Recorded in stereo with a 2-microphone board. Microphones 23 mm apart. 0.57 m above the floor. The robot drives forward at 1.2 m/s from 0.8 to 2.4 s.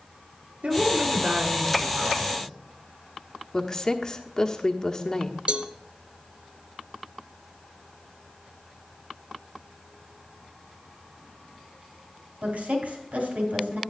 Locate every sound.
0.6 s a woman speaking: 55° right (ahead or behind), 2.5 m; by 2.5 s 35° right (ahead or behind), 3.5 m
3.5 s a woman speaking: 25° left (ahead or behind), 1.3 m
5.5 s a cowbell: 50° right (ahead or behind), 0.8 m
12.4 s a woman speaking: 80° right, 5 m